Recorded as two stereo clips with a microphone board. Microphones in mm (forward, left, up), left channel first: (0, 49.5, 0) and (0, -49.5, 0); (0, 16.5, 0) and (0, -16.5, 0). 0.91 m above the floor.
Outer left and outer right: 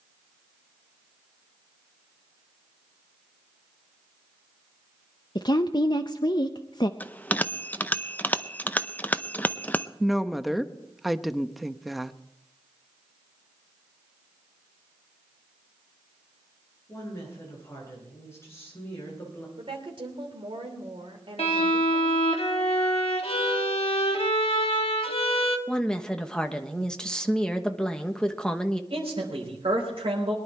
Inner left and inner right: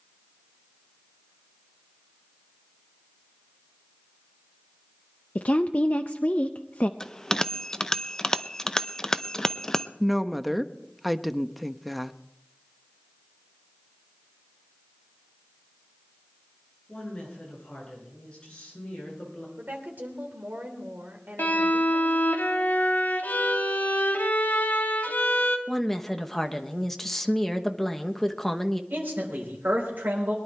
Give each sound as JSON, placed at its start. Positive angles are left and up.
{"t": 5.3, "sound": "a woman speaking", "side_deg": 45, "distance_m": 0.5}
{"t": 7.0, "sound": "a bell", "side_deg": 15, "distance_m": 0.5}
{"t": 10.0, "sound": "a woman speaking", "side_deg": 0, "distance_m": 0.7}
{"t": 16.9, "sound": "a woman speaking", "side_deg": 25, "distance_m": 10.0}
{"t": 19.6, "sound": "a woman speaking", "side_deg": -60, "distance_m": 3.0}
{"t": 21.4, "sound": "a violin", "side_deg": 75, "distance_m": 1.3}
{"t": 25.7, "sound": "a woman speaking", "side_deg": 10, "distance_m": 1.0}
{"t": 28.9, "sound": "a man speaking", "side_deg": -65, "distance_m": 4.0}